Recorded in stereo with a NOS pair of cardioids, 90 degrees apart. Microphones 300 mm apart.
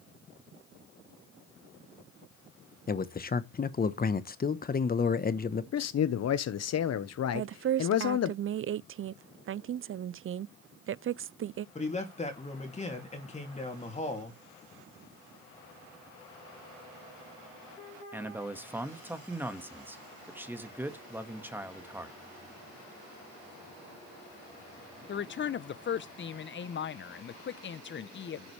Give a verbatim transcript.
And with the sharp pinnacle of granite still cutting the lower edge of the... Chris knew the voice of the sailor was right. By the first was act on the... of May eighteenth, nineteen seventeen, it fixed the... But he left that room again and came down the hall. Annabelle is fond of talking nonsense, but she is a good, loving child at heart. The return of the first theme in A minor and the quick answer in E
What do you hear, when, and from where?
2.9 s a man speaking: 30° left, 1.2 m
5.7 s a man speaking: 55° left, 1.1 m
7.3 s a woman speaking: 45° right, 0.5 m
11.8 s a man speaking: 20° left, 3 m
18.1 s a man speaking: 5° right, 1.8 m
25.1 s a woman speaking: 40° left, 0.8 m